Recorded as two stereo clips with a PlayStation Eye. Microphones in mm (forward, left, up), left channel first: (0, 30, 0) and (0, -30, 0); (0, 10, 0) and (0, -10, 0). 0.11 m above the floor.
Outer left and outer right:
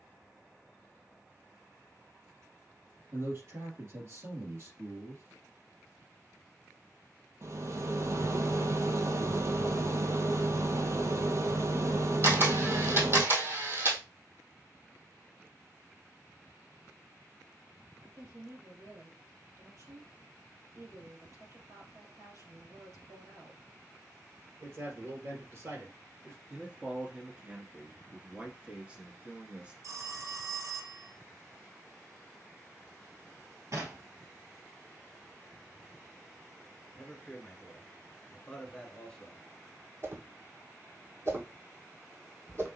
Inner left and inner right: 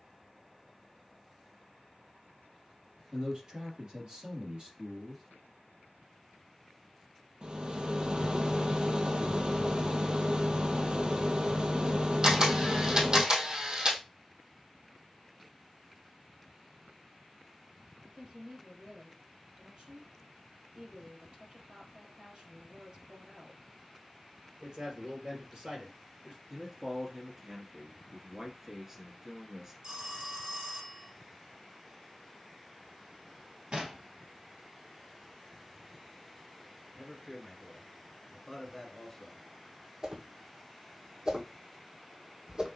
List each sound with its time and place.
3.1 s a man speaking: 50° right (ahead or behind), 2.5 m
7.4 s a rattle: 55° right (ahead or behind), 0.6 m
12.2 s a camera shutter: 45° right (ahead or behind), 1.6 m
18.0 s a woman speaking: 60° right (ahead or behind), 3 m
24.6 s a man speaking: 45° right (ahead or behind), 2.5 m
26.5 s a man speaking: 20° right (ahead or behind), 1.2 m
29.8 s a phone ringing: 55° right (ahead or behind), 2.0 m
33.7 s knocking: 60° right (ahead or behind), 2 m
36.9 s a man speaking: 15° left (ahead or behind), 1.7 m
40.0 s a whoosh: 45° right (ahead or behind), 1.5 m